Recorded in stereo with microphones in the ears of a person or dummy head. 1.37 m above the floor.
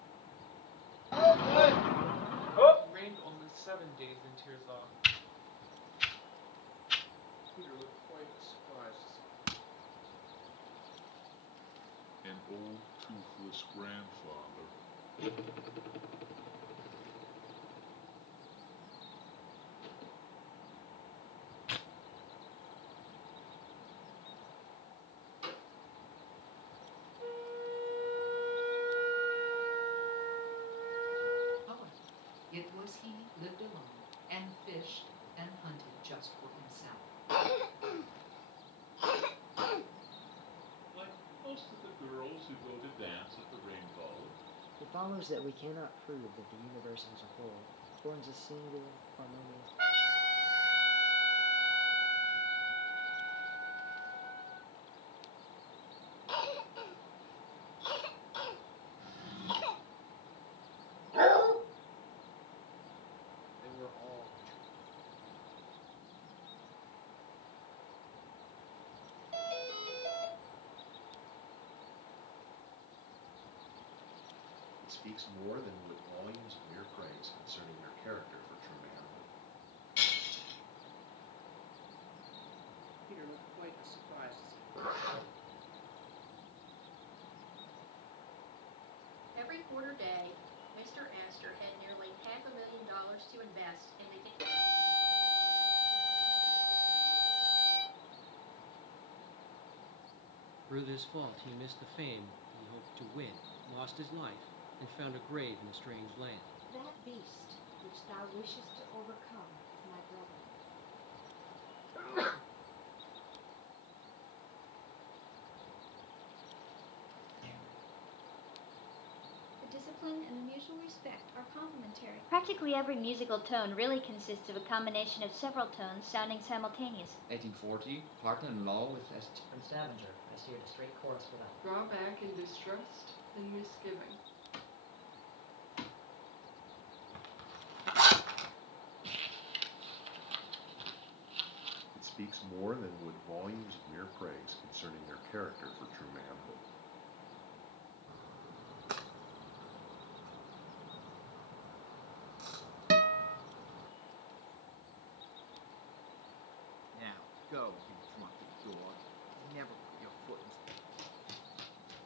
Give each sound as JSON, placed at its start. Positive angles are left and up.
{"t": 1.1, "sound": "a shout", "side_deg": 20, "distance_m": 1.1}
{"t": 2.8, "sound": "a woman speaking", "side_deg": 0, "distance_m": 4.0}
{"t": 5.0, "sound": "a whoosh", "side_deg": -5, "distance_m": 0.8}
{"t": 7.6, "sound": "a man speaking", "side_deg": 20, "distance_m": 2.5}
{"t": 9.5, "sound": "hammering", "side_deg": -60, "distance_m": 0.8}
{"t": 12.2, "sound": "a man speaking", "side_deg": 25, "distance_m": 2.5}
{"t": 15.2, "sound": "cutlery clinking", "side_deg": 70, "distance_m": 1.2}
{"t": 21.7, "sound": "tearing paper", "side_deg": 40, "distance_m": 0.5}
{"t": 25.4, "sound": "a gunshot", "side_deg": -30, "distance_m": 7.0}
{"t": 27.2, "sound": "a flute", "side_deg": -60, "distance_m": 1.4}
{"t": 31.7, "sound": "a woman speaking", "side_deg": -50, "distance_m": 3.5}
{"t": 37.3, "sound": "a cough", "side_deg": 60, "distance_m": 0.7}
{"t": 40.9, "sound": "a man speaking", "side_deg": -25, "distance_m": 2.5}
{"t": 44.8, "sound": "a man speaking", "side_deg": -35, "distance_m": 0.7}
{"t": 49.8, "sound": "a trumpet", "side_deg": -55, "distance_m": 4.5}
{"t": 56.3, "sound": "a cough", "side_deg": 25, "distance_m": 1.4}
{"t": 59.0, "sound": "a drawer", "side_deg": -60, "distance_m": 2.0}
{"t": 61.1, "sound": "a dog barking", "side_deg": -35, "distance_m": 6.5}
{"t": 63.6, "sound": "a man speaking", "side_deg": 15, "distance_m": 2.5}
{"t": 69.3, "sound": "a doorbell", "side_deg": -30, "distance_m": 5.0}
{"t": 74.8, "sound": "a man speaking", "side_deg": -60, "distance_m": 2.5}
{"t": 80.0, "sound": "breaking glass", "side_deg": 30, "distance_m": 2.5}
{"t": 83.1, "sound": "a man speaking", "side_deg": -50, "distance_m": 1.1}
{"t": 84.8, "sound": "a zipper", "side_deg": -15, "distance_m": 4.0}
{"t": 89.3, "sound": "a woman speaking", "side_deg": -85, "distance_m": 2.5}
{"t": 94.4, "sound": "a violin", "side_deg": -55, "distance_m": 4.0}
{"t": 100.7, "sound": "a man speaking", "side_deg": -55, "distance_m": 0.6}
{"t": 106.7, "sound": "a woman speaking", "side_deg": 10, "distance_m": 3.0}
{"t": 112.0, "sound": "a sneeze", "side_deg": 10, "distance_m": 1.0}
{"t": 117.4, "sound": "a clunk", "side_deg": -80, "distance_m": 4.0}
{"t": 119.6, "sound": "a woman speaking", "side_deg": -45, "distance_m": 2.5}
{"t": 122.3, "sound": "a woman speaking", "side_deg": 10, "distance_m": 1.0}
{"t": 127.3, "sound": "a man speaking", "side_deg": -50, "distance_m": 1.4}
{"t": 129.5, "sound": "a man speaking", "side_deg": -75, "distance_m": 1.7}
{"t": 131.6, "sound": "a woman speaking", "side_deg": -80, "distance_m": 3.0}
{"t": 134.5, "sound": "an alarm clock", "side_deg": 50, "distance_m": 1.4}
{"t": 137.2, "sound": "a zipper", "side_deg": -65, "distance_m": 1.5}
{"t": 139.0, "sound": "crumpling", "side_deg": -30, "distance_m": 1.0}
{"t": 141.9, "sound": "a man speaking", "side_deg": -20, "distance_m": 0.8}
{"t": 148.1, "sound": "a splash", "side_deg": -65, "distance_m": 0.9}
{"t": 152.9, "sound": "a guitar", "side_deg": -45, "distance_m": 0.7}
{"t": 156.9, "sound": "a man speaking", "side_deg": -70, "distance_m": 0.8}
{"t": 160.7, "sound": "footsteps", "side_deg": -45, "distance_m": 1.8}